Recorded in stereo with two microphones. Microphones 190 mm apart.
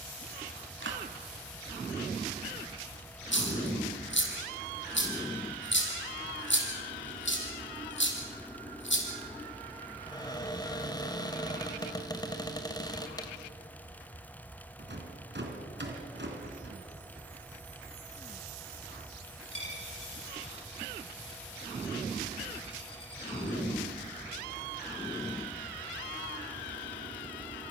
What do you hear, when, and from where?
0.8 s a clap: 75° right (ahead or behind), 4 m
3.3 s a dropped coin: 70° left (ahead or behind), 5 m
10.1 s a cupboard door: 20° left (ahead or behind), 2 m
14.8 s a rattle: 65° right (ahead or behind), 4 m
19.5 s a dropped coin: 80° right, 7.5 m